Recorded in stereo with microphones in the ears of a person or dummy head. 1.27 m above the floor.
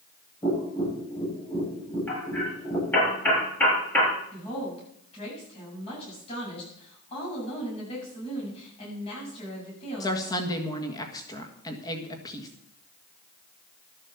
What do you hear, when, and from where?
0.4 s tapping: 25° left (ahead or behind), 8.5 m
2.1 s hammering: 15° left (ahead or behind), 7.5 m
4.3 s a woman speaking: 35° left (ahead or behind), 8 m
10.0 s a woman speaking: 25° left (ahead or behind), 1.6 m